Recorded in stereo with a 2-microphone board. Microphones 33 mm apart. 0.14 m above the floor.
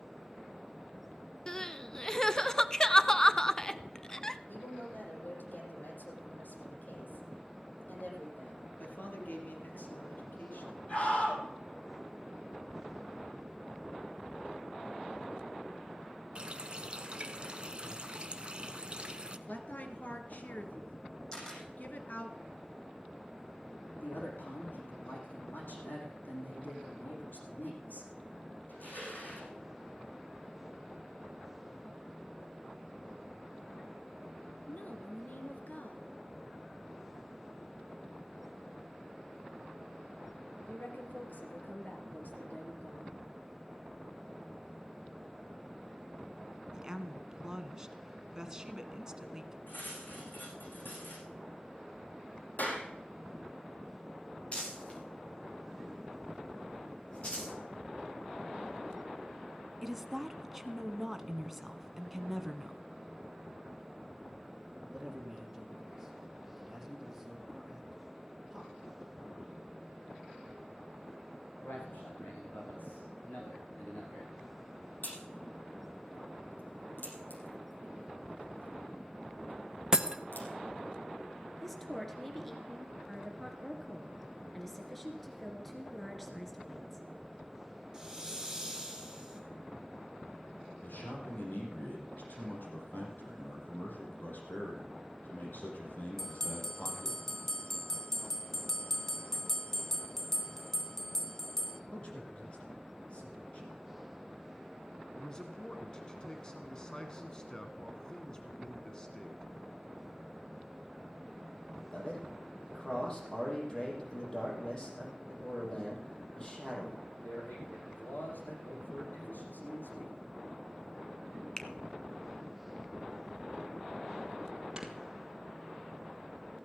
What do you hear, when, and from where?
1.5 s crying: 20° left (ahead or behind), 0.5 m
4.5 s a woman speaking: 70° left (ahead or behind), 6.5 m
8.8 s a man speaking: 70° left (ahead or behind), 4.5 m
10.9 s a scream: 40° left (ahead or behind), 5 m
16.4 s a running tap: 30° right (ahead or behind), 0.8 m
19.5 s a woman speaking: 50° left (ahead or behind), 1.9 m
21.3 s a camera shutter: 15° left (ahead or behind), 6.5 m
24.0 s a woman speaking: 70° left (ahead or behind), 5.5 m
28.7 s crushing: 60° left (ahead or behind), 5.5 m
34.7 s a woman speaking: 55° left (ahead or behind), 1.8 m
40.7 s a woman speaking: 65° left (ahead or behind), 3.5 m
46.7 s a woman speaking: 20° right (ahead or behind), 1.1 m
49.7 s cutlery clinking: 80° left, 7.5 m
52.6 s a clap: 60° left (ahead or behind), 4.5 m
54.5 s crumpling: 35° left (ahead or behind), 4.5 m
59.8 s a woman speaking: 10° right (ahead or behind), 1.0 m
64.9 s a man speaking: 10° right (ahead or behind), 2 m
71.6 s a man speaking: 65° left (ahead or behind), 9.5 m
75.0 s a crack: 75° left (ahead or behind), 5.5 m
79.9 s breaking glass: 20° right (ahead or behind), 0.7 m
81.6 s a woman speaking: 5° left (ahead or behind), 2 m
87.9 s a hiss: 15° right (ahead or behind), 3 m
90.8 s a man speaking: 65° left (ahead or behind), 6 m
96.2 s a bell: 15° left (ahead or behind), 0.7 m
101.9 s a man speaking: 35° left (ahead or behind), 2 m
105.2 s a man speaking: 25° left (ahead or behind), 1.1 m
111.9 s a man speaking: 25° left (ahead or behind), 6 m
117.2 s a man speaking: 75° left (ahead or behind), 7 m
121.6 s a finger snap: 25° left (ahead or behind), 1.2 m
124.8 s snoring: 20° right (ahead or behind), 1.9 m